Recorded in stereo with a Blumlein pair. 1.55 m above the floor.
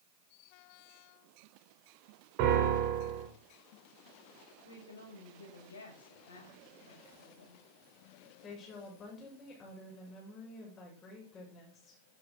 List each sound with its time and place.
2.4 s a piano: 45° right, 3.5 m
4.6 s a woman speaking: 70° left, 6.5 m
8.4 s a woman speaking: 25° left, 7 m